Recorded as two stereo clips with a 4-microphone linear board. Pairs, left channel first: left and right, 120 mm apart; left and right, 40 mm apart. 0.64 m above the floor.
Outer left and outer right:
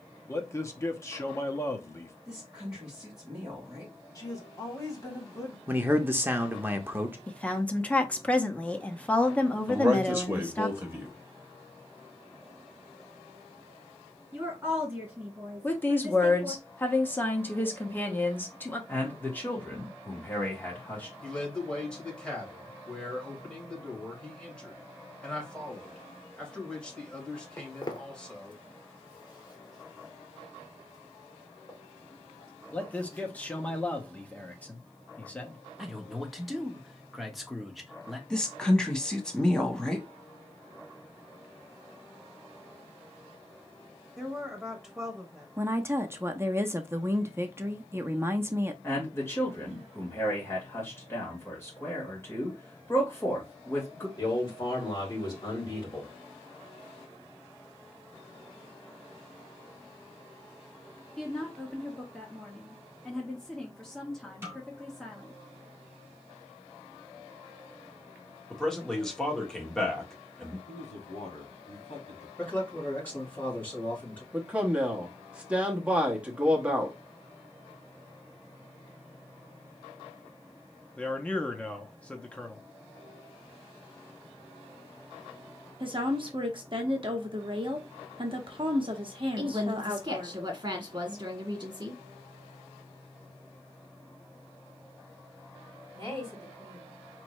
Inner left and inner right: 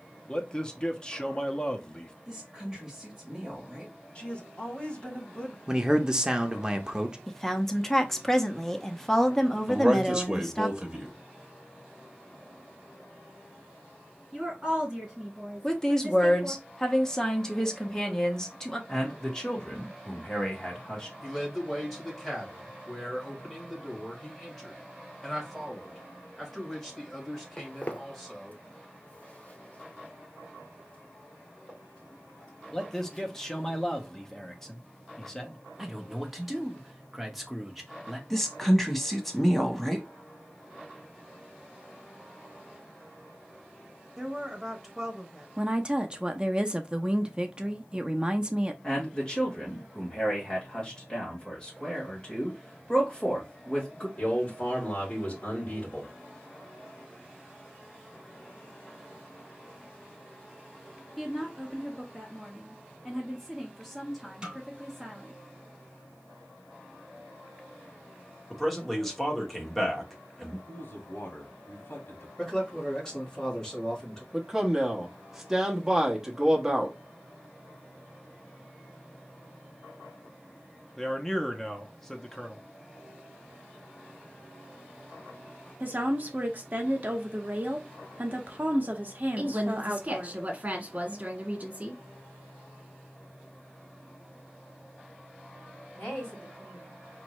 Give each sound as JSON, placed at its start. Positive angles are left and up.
{"t": 0.3, "sound": "a man speaking", "side_deg": 25, "distance_m": 0.7}
{"t": 2.2, "sound": "a woman speaking", "side_deg": -10, "distance_m": 3.0}
{"t": 4.2, "sound": "a woman speaking", "side_deg": 30, "distance_m": 1.7}
{"t": 5.7, "sound": "a man speaking", "side_deg": -20, "distance_m": 0.6}
{"t": 7.3, "sound": "a woman speaking", "side_deg": 10, "distance_m": 0.6}
{"t": 9.7, "sound": "a man speaking", "side_deg": -20, "distance_m": 1.0}
{"t": 14.3, "sound": "a woman speaking", "side_deg": -20, "distance_m": 3.0}
{"t": 15.6, "sound": "a woman speaking", "side_deg": 15, "distance_m": 0.9}
{"t": 18.9, "sound": "a man speaking", "side_deg": 15, "distance_m": 1.6}
{"t": 21.2, "sound": "a man speaking", "side_deg": 10, "distance_m": 2.5}
{"t": 27.6, "sound": "footsteps", "side_deg": 30, "distance_m": 0.7}
{"t": 32.7, "sound": "a man speaking", "side_deg": 10, "distance_m": 0.9}
{"t": 35.8, "sound": "a man speaking", "side_deg": 0, "distance_m": 1.0}
{"t": 38.3, "sound": "a woman speaking", "side_deg": 5, "distance_m": 1.0}
{"t": 44.2, "sound": "a woman speaking", "side_deg": -5, "distance_m": 0.9}
{"t": 45.6, "sound": "a woman speaking", "side_deg": -20, "distance_m": 0.5}
{"t": 48.8, "sound": "a man speaking", "side_deg": 20, "distance_m": 2.5}
{"t": 54.2, "sound": "a man speaking", "side_deg": 35, "distance_m": 2.0}
{"t": 61.2, "sound": "a woman speaking", "side_deg": 5, "distance_m": 1.0}
{"t": 64.4, "sound": "a snare drum", "side_deg": -20, "distance_m": 3.0}
{"t": 68.5, "sound": "a man speaking", "side_deg": 5, "distance_m": 1.4}
{"t": 70.7, "sound": "a man speaking", "side_deg": 65, "distance_m": 1.4}
{"t": 72.4, "sound": "a man speaking", "side_deg": 15, "distance_m": 3.0}
{"t": 74.3, "sound": "a man speaking", "side_deg": -10, "distance_m": 1.1}
{"t": 81.0, "sound": "a man speaking", "side_deg": 10, "distance_m": 0.5}
{"t": 85.8, "sound": "a woman speaking", "side_deg": -45, "distance_m": 0.9}
{"t": 89.4, "sound": "a woman speaking", "side_deg": -40, "distance_m": 1.4}
{"t": 95.9, "sound": "a woman speaking", "side_deg": 20, "distance_m": 3.5}